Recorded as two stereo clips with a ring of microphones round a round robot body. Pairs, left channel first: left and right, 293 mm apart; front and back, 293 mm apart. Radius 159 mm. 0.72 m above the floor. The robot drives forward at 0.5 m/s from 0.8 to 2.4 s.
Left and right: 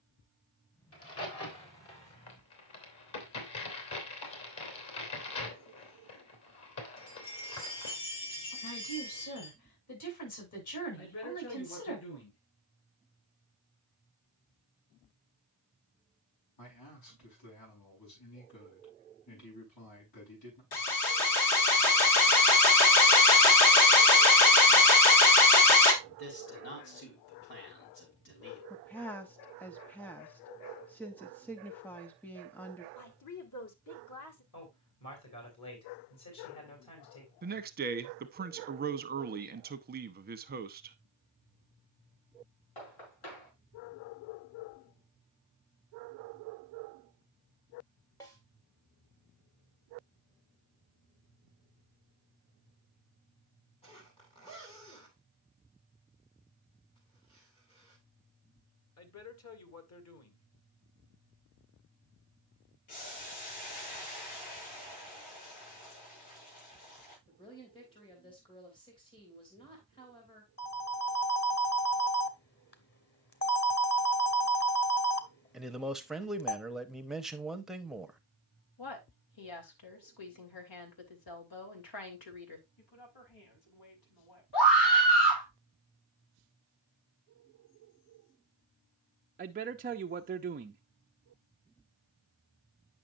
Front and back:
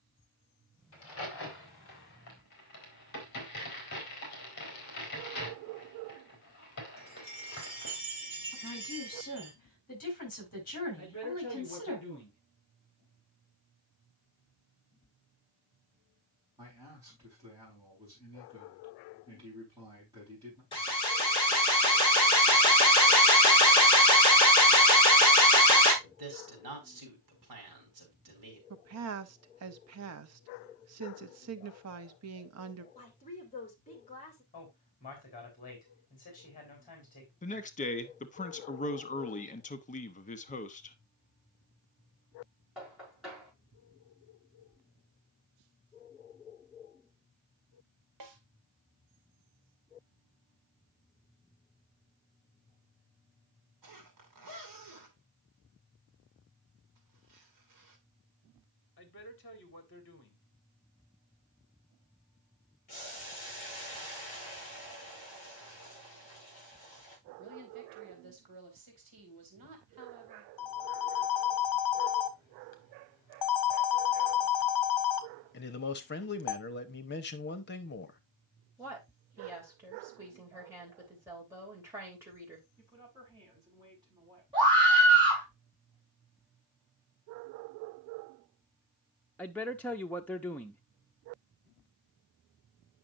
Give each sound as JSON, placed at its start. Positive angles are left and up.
{"t": 0.9, "sound": "a crack", "azimuth_deg": 50, "distance_m": 3.5}
{"t": 7.0, "sound": "a chime", "azimuth_deg": 110, "distance_m": 4.5}
{"t": 8.5, "sound": "a woman speaking", "azimuth_deg": 65, "distance_m": 6.5}
{"t": 11.0, "sound": "a man speaking", "azimuth_deg": 55, "distance_m": 6.5}
{"t": 16.6, "sound": "a man speaking", "azimuth_deg": 100, "distance_m": 6.0}
{"t": 20.7, "sound": "an alarm", "azimuth_deg": 75, "distance_m": 2.5}
{"t": 26.0, "sound": "a man speaking", "azimuth_deg": 145, "distance_m": 4.0}
{"t": 28.7, "sound": "a woman speaking", "azimuth_deg": 175, "distance_m": 0.9}
{"t": 33.0, "sound": "a woman speaking", "azimuth_deg": 70, "distance_m": 2.5}
{"t": 34.5, "sound": "a man speaking", "azimuth_deg": 65, "distance_m": 3.5}
{"t": 37.4, "sound": "a man speaking", "azimuth_deg": -50, "distance_m": 1.1}
{"t": 42.8, "sound": "knocking", "azimuth_deg": 90, "distance_m": 6.0}
{"t": 48.2, "sound": "a snare drum", "azimuth_deg": 170, "distance_m": 2.0}
{"t": 53.8, "sound": "a zipper", "azimuth_deg": 160, "distance_m": 2.5}
{"t": 59.0, "sound": "a man speaking", "azimuth_deg": 55, "distance_m": 2.0}
{"t": 62.9, "sound": "boiling", "azimuth_deg": 70, "distance_m": 7.0}
{"t": 67.3, "sound": "a woman speaking", "azimuth_deg": 165, "distance_m": 2.5}
{"t": 70.6, "sound": "a phone ringing", "azimuth_deg": 35, "distance_m": 1.3}
{"t": 75.5, "sound": "a man speaking", "azimuth_deg": 0, "distance_m": 1.0}
{"t": 78.8, "sound": "a woman speaking", "azimuth_deg": 100, "distance_m": 3.0}
{"t": 82.8, "sound": "a woman speaking", "azimuth_deg": 100, "distance_m": 4.5}
{"t": 84.5, "sound": "a scream", "azimuth_deg": 105, "distance_m": 5.5}
{"t": 89.4, "sound": "a man speaking", "azimuth_deg": -80, "distance_m": 0.6}